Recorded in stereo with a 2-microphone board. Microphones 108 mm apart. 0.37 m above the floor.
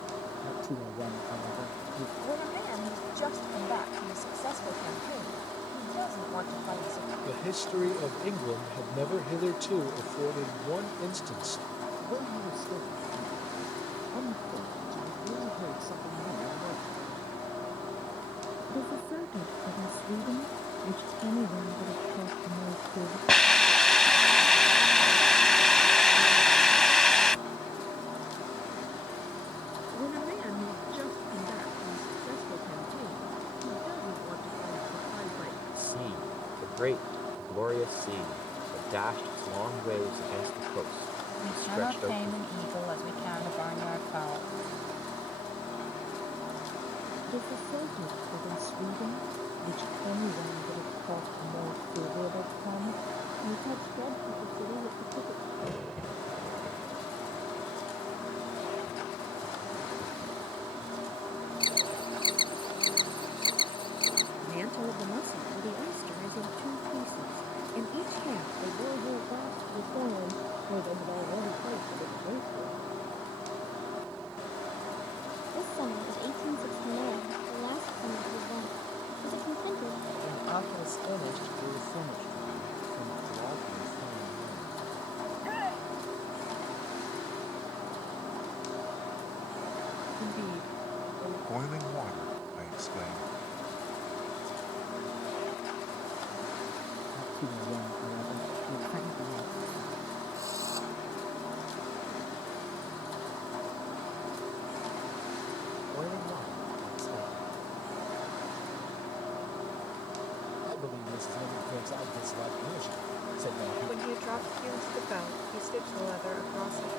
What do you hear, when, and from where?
0.4 s a man speaking: 35° right (ahead or behind)
2.2 s a woman speaking: 30° left (ahead or behind)
7.2 s a man speaking: centre (ahead or behind)
12.0 s a man speaking: 40° right (ahead or behind)
18.7 s a woman speaking: 15° left (ahead or behind)
23.3 s a hiss: 5° left (ahead or behind)
29.9 s a woman speaking: 10° right (ahead or behind)
35.7 s a man speaking: 15° right (ahead or behind)
41.4 s a woman speaking: 15° left (ahead or behind)
47.3 s a woman speaking: 80° right
53.4 s a woman speaking: 55° right (ahead or behind)
55.6 s a crack: 5° left (ahead or behind)
61.6 s an alarm: 50° left (ahead or behind)
64.4 s a woman speaking: 15° right (ahead or behind)
68.6 s a woman speaking: 75° right (ahead or behind)
75.5 s a woman speaking: 35° left (ahead or behind)
80.2 s a woman speaking: 55° left (ahead or behind)
81.6 s a man speaking: 60° right (ahead or behind)
85.2 s a shout: 10° right (ahead or behind)
90.2 s a woman speaking: 65° right (ahead or behind)
91.5 s a man speaking: centre (ahead or behind)
97.1 s a man speaking: 15° left (ahead or behind)
100.3 s a drill: 30° right (ahead or behind)
105.9 s a man speaking: 35° right (ahead or behind)
110.7 s a man speaking: 45° right (ahead or behind)
113.9 s a woman speaking: 10° right (ahead or behind)